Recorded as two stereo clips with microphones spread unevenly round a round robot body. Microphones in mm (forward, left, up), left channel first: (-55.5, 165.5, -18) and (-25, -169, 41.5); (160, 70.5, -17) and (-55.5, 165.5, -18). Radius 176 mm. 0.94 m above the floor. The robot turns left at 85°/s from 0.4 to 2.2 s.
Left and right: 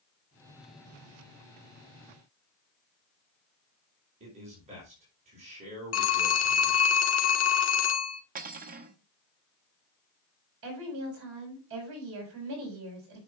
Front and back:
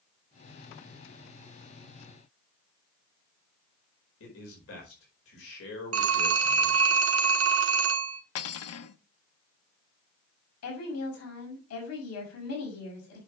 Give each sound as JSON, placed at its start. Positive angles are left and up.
{"t": 4.2, "sound": "a man speaking", "azimuth_deg": -10, "distance_m": 4.5}
{"t": 5.9, "sound": "a phone ringing", "azimuth_deg": 145, "distance_m": 1.7}
{"t": 8.3, "sound": "cutlery clinking", "azimuth_deg": -20, "distance_m": 0.9}
{"t": 10.6, "sound": "a woman speaking", "azimuth_deg": -30, "distance_m": 6.0}